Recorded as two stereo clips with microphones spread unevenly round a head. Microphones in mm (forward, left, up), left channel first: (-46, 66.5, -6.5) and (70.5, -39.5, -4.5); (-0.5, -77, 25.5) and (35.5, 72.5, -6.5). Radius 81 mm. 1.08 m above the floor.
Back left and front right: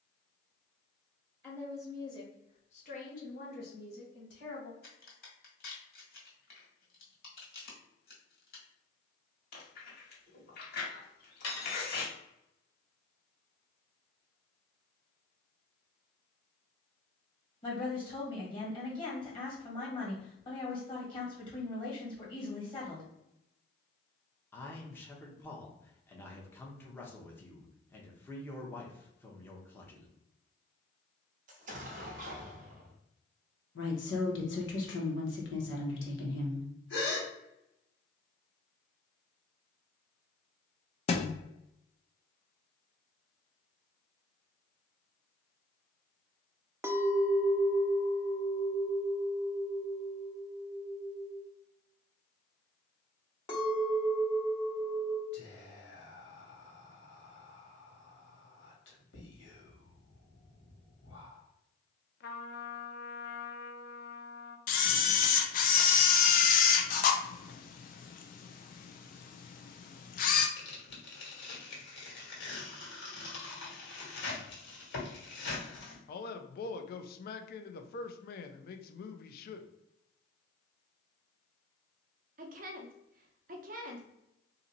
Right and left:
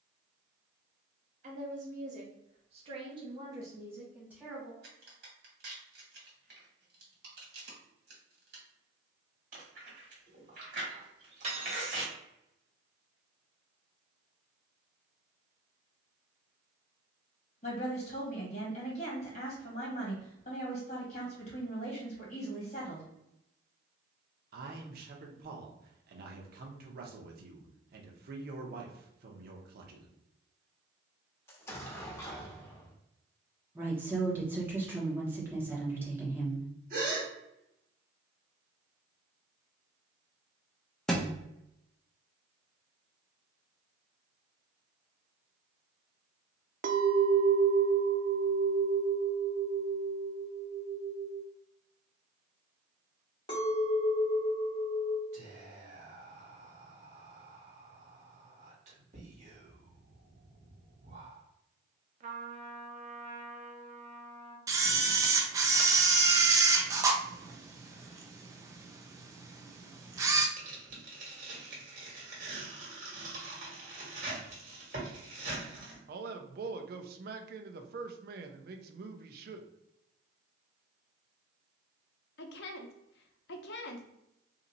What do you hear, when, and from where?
1.4 s a woman speaking: 60° left, 1.3 m; by 4.7 s 155° left, 1.6 m
4.8 s a crack: 115° left, 1.7 m
9.5 s chewing: 120° left, 1.8 m
11.4 s cutlery clinking: 130° left, 1.8 m
17.6 s a woman speaking: 160° right, 1.7 m
24.5 s a man speaking: 60° left, 0.8 m
31.5 s an explosion: 50° right, 0.8 m
33.8 s a woman speaking: 150° left, 1.3 m
36.9 s a gasp: 120° left, 1.7 m
41.1 s a thud: straight behind, 0.5 m
46.8 s a clink: 35° left, 0.5 m
53.5 s a clink: 160° right, 1.1 m
55.3 s whispering: 125° left, 1.8 m
62.2 s a trumpet: 115° left, 0.6 m
64.7 s a camera shutter: 130° left, 0.5 m
70.6 s tearing paper: 125° left, 1.8 m
76.1 s a man speaking: 105° left, 0.5 m
82.4 s a woman speaking: 85° right, 0.7 m